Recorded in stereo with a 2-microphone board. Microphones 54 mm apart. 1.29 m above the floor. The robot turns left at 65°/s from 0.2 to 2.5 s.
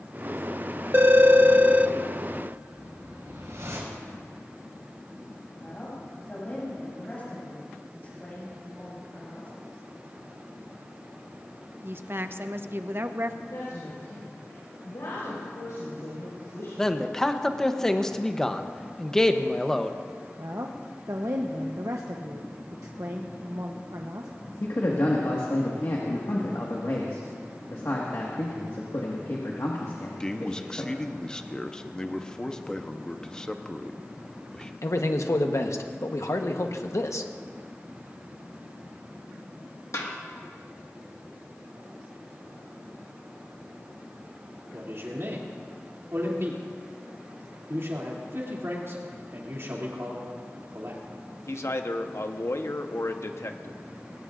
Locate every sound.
0.9 s a phone ringing: 70° right, 0.6 m; by 1.9 s 135° right, 0.6 m
2.5 s a whoosh: 70° right (ahead or behind), 5 m; by 4.0 s 75° right (ahead or behind), 5 m
5.6 s a woman speaking: 30° left (ahead or behind), 7 m
11.8 s a woman speaking: 45° right (ahead or behind), 0.7 m
13.5 s a woman speaking: 90° left, 5.5 m
16.8 s a man speaking: 10° left (ahead or behind), 0.8 m
20.4 s a woman speaking: 75° right (ahead or behind), 0.9 m
24.6 s a man speaking: 55° left (ahead or behind), 1.7 m
30.2 s a man speaking: 15° left (ahead or behind), 0.9 m
34.8 s a man speaking: 70° left (ahead or behind), 1.1 m
39.9 s a snare drum: 70° left (ahead or behind), 1.8 m
44.7 s a man speaking: 50° right (ahead or behind), 3 m
51.5 s a man speaking: 60° left (ahead or behind), 1.0 m